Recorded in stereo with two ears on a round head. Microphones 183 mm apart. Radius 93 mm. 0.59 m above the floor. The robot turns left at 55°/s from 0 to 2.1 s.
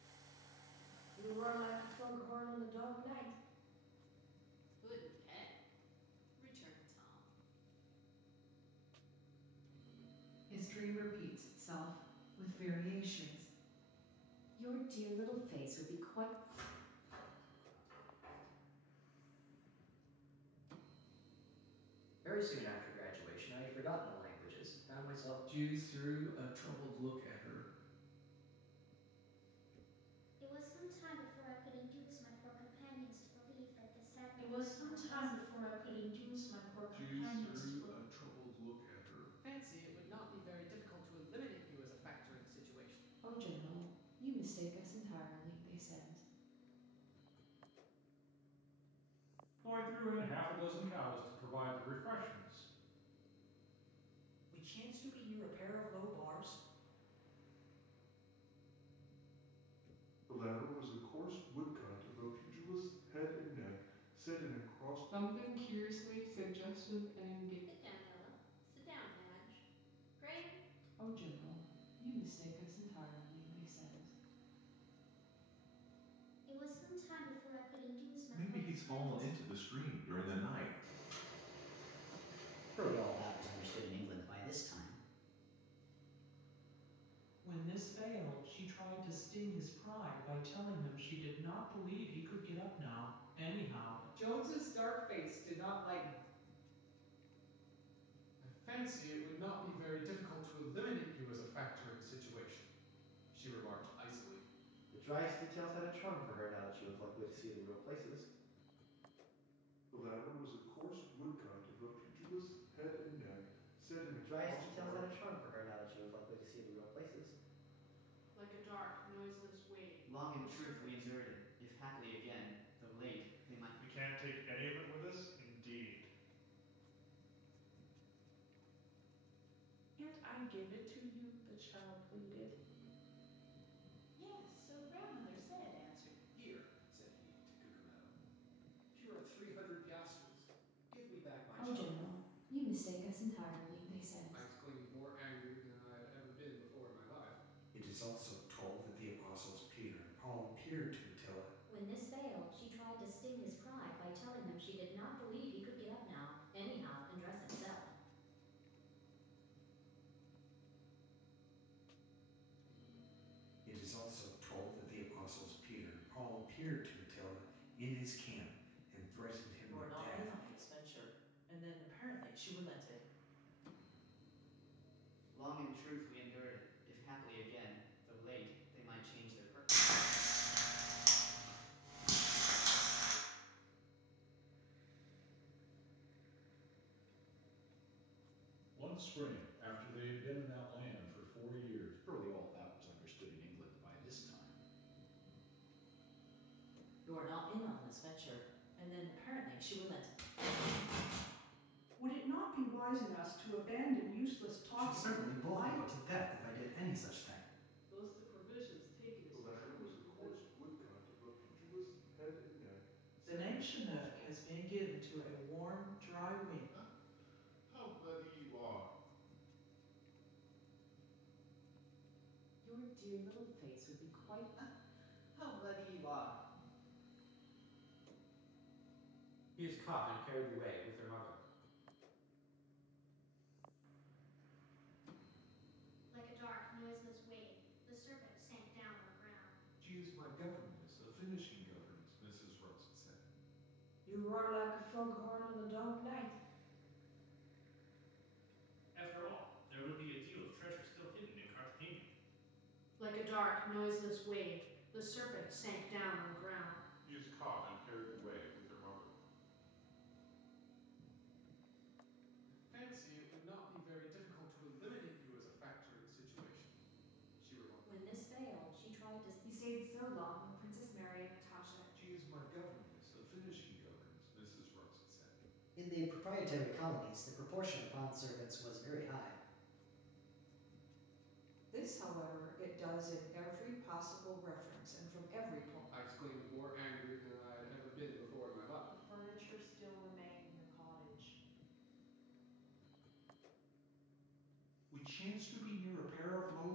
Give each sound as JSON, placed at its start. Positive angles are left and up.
{"t": 1.2, "sound": "a woman speaking", "side_deg": -10, "distance_m": 0.6}
{"t": 4.8, "sound": "a woman speaking", "side_deg": 30, "distance_m": 0.6}
{"t": 10.5, "sound": "a woman speaking", "side_deg": 5, "distance_m": 1.0}
{"t": 14.6, "sound": "a woman speaking", "side_deg": 30, "distance_m": 0.8}
{"t": 16.4, "sound": "a cupboard door", "side_deg": 10, "distance_m": 0.7}
{"t": 22.2, "sound": "a man speaking", "side_deg": 15, "distance_m": 1.1}
{"t": 25.5, "sound": "a man speaking", "side_deg": -20, "distance_m": 1.1}
{"t": 30.4, "sound": "a woman speaking", "side_deg": 25, "distance_m": 1.0}
{"t": 34.4, "sound": "a woman speaking", "side_deg": 25, "distance_m": 1.8}
{"t": 36.9, "sound": "a man speaking", "side_deg": 40, "distance_m": 1.4}
{"t": 39.2, "sound": "a man speaking", "side_deg": -5, "distance_m": 0.6}
{"t": 43.2, "sound": "a woman speaking", "side_deg": -30, "distance_m": 0.6}
{"t": 49.6, "sound": "a man speaking", "side_deg": 15, "distance_m": 0.6}
{"t": 54.5, "sound": "a man speaking", "side_deg": -10, "distance_m": 1.3}
{"t": 60.3, "sound": "a man speaking", "side_deg": 5, "distance_m": 0.8}
{"t": 65.1, "sound": "a woman speaking", "side_deg": -30, "distance_m": 0.9}
{"t": 67.7, "sound": "a woman speaking", "side_deg": 20, "distance_m": 0.9}
{"t": 71.0, "sound": "a woman speaking", "side_deg": 20, "distance_m": 0.7}
{"t": 76.5, "sound": "a woman speaking", "side_deg": 30, "distance_m": 1.0}
{"t": 78.3, "sound": "a man speaking", "side_deg": -20, "distance_m": 1.1}
{"t": 80.8, "sound": "boiling", "side_deg": 70, "distance_m": 1.0}
{"t": 82.8, "sound": "a man speaking", "side_deg": -10, "distance_m": 0.6}
{"t": 87.4, "sound": "a woman speaking", "side_deg": 50, "distance_m": 1.6}
{"t": 94.2, "sound": "a woman speaking", "side_deg": 45, "distance_m": 1.1}
{"t": 98.4, "sound": "a man speaking", "side_deg": -15, "distance_m": 1.0}
{"t": 104.9, "sound": "a man speaking", "side_deg": 30, "distance_m": 1.5}
{"t": 109.9, "sound": "a man speaking", "side_deg": 45, "distance_m": 0.9}
{"t": 114.2, "sound": "a man speaking", "side_deg": -20, "distance_m": 0.6}
{"t": 118.3, "sound": "a woman speaking", "side_deg": 10, "distance_m": 0.7}
{"t": 120.1, "sound": "a man speaking", "side_deg": -15, "distance_m": 1.6}
{"t": 123.8, "sound": "a man speaking", "side_deg": 30, "distance_m": 1.1}
{"t": 130.0, "sound": "a woman speaking", "side_deg": -35, "distance_m": 0.7}
{"t": 134.2, "sound": "a woman speaking", "side_deg": 20, "distance_m": 0.7}
{"t": 136.4, "sound": "a man speaking", "side_deg": 30, "distance_m": 0.7}
{"t": 141.6, "sound": "a woman speaking", "side_deg": 25, "distance_m": 0.6}
{"t": 144.3, "sound": "a man speaking", "side_deg": 0, "distance_m": 0.9}
{"t": 147.7, "sound": "a man speaking", "side_deg": 10, "distance_m": 1.0}
{"t": 151.7, "sound": "a woman speaking", "side_deg": 25, "distance_m": 1.2}
{"t": 157.5, "sound": "a snare drum", "side_deg": 65, "distance_m": 1.1}
{"t": 163.7, "sound": "a man speaking", "side_deg": 35, "distance_m": 0.9}
{"t": 169.7, "sound": "a woman speaking", "side_deg": -5, "distance_m": 1.1}
{"t": 175.3, "sound": "a man speaking", "side_deg": 30, "distance_m": 1.5}
{"t": 179.7, "sound": "frying", "side_deg": -20, "distance_m": 0.6}
{"t": 188.8, "sound": "a man speaking", "side_deg": -20, "distance_m": 0.8}
{"t": 192.1, "sound": "a man speaking", "side_deg": 0, "distance_m": 0.6}
{"t": 197.1, "sound": "a woman speaking", "side_deg": -10, "distance_m": 0.7}
{"t": 200.2, "sound": "tape being pulled", "side_deg": 5, "distance_m": 0.8}
{"t": 202.0, "sound": "a woman speaking", "side_deg": 45, "distance_m": 1.3}
{"t": 204.8, "sound": "a man speaking", "side_deg": 35, "distance_m": 1.5}
{"t": 207.9, "sound": "a woman speaking", "side_deg": 20, "distance_m": 0.6}
{"t": 209.3, "sound": "a man speaking", "side_deg": 15, "distance_m": 1.3}
{"t": 213.3, "sound": "a woman speaking", "side_deg": -20, "distance_m": 1.4}
{"t": 216.7, "sound": "a man speaking", "side_deg": 30, "distance_m": 1.7}
{"t": 222.6, "sound": "a woman speaking", "side_deg": -10, "distance_m": 0.6}
{"t": 224.6, "sound": "a man speaking", "side_deg": -10, "distance_m": 1.4}
{"t": 229.6, "sound": "a man speaking", "side_deg": 5, "distance_m": 1.7}
{"t": 236.1, "sound": "a woman speaking", "side_deg": 50, "distance_m": 1.6}
{"t": 239.8, "sound": "a man speaking", "side_deg": 20, "distance_m": 1.2}
{"t": 244.1, "sound": "a woman speaking", "side_deg": 45, "distance_m": 1.0}
{"t": 248.9, "sound": "a man speaking", "side_deg": 45, "distance_m": 1.7}
{"t": 253.0, "sound": "a woman speaking", "side_deg": 10, "distance_m": 1.7}
{"t": 257.1, "sound": "a man speaking", "side_deg": -25, "distance_m": 1.0}
{"t": 262.5, "sound": "a man speaking", "side_deg": -10, "distance_m": 1.2}
{"t": 267.9, "sound": "a woman speaking", "side_deg": 5, "distance_m": 1.1}
{"t": 269.4, "sound": "a woman speaking", "side_deg": 35, "distance_m": 0.7}
{"t": 271.9, "sound": "a man speaking", "side_deg": 30, "distance_m": 1.1}
{"t": 275.8, "sound": "a man speaking", "side_deg": 10, "distance_m": 0.7}
{"t": 281.7, "sound": "a woman speaking", "side_deg": -15, "distance_m": 0.6}
{"t": 285.9, "sound": "a man speaking", "side_deg": -35, "distance_m": 0.8}
{"t": 288.9, "sound": "a woman speaking", "side_deg": -35, "distance_m": 0.9}
{"t": 294.9, "sound": "a man speaking", "side_deg": 30, "distance_m": 0.7}